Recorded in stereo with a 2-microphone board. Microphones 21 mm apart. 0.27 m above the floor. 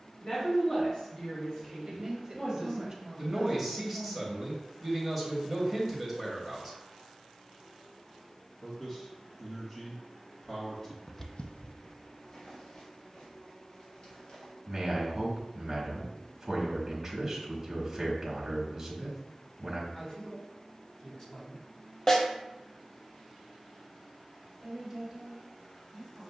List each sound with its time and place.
0.2 s a woman speaking: 45° left (ahead or behind), 1.9 m; by 2.9 s 20° left (ahead or behind), 1.8 m
1.9 s a woman speaking: 30° right (ahead or behind), 1.0 m
3.2 s a man speaking: 5° left (ahead or behind), 1.2 m
8.6 s a man speaking: 20° left (ahead or behind), 1.2 m
11.1 s footsteps: 5° left (ahead or behind), 0.6 m; by 14.5 s 45° left (ahead or behind), 5 m
14.7 s a man speaking: 10° right (ahead or behind), 1.2 m
19.9 s a man speaking: 35° left (ahead or behind), 1.8 m
22.1 s a snare drum: 25° left (ahead or behind), 1.2 m
24.6 s a woman speaking: 10° right (ahead or behind), 1.5 m